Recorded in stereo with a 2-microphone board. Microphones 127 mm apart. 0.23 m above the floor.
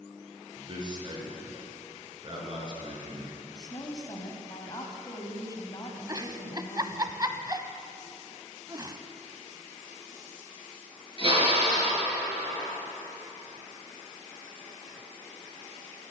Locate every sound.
0.6 s a man speaking: 35° right (ahead or behind), 3 m
3.5 s a woman speaking: 30° left (ahead or behind), 1.4 m
6.1 s a giggle: 30° right (ahead or behind), 0.6 m
11.2 s a drill: 45° right (ahead or behind), 4 m